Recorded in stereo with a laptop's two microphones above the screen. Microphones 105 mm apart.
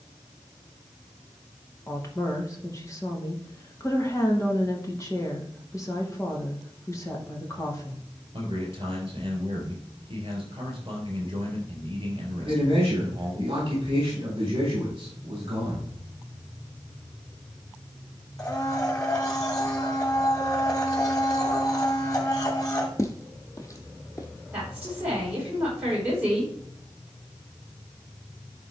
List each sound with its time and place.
1.9 s a woman speaking: 30° left (ahead or behind), 1.3 m
8.3 s a man speaking: 55° right (ahead or behind), 3.5 m
12.4 s a man speaking: 45° right (ahead or behind), 3.5 m
18.4 s a blender: 35° left (ahead or behind), 2 m
23.0 s footsteps: 30° left (ahead or behind), 1.1 m
24.5 s a woman speaking: 15° right (ahead or behind), 4.5 m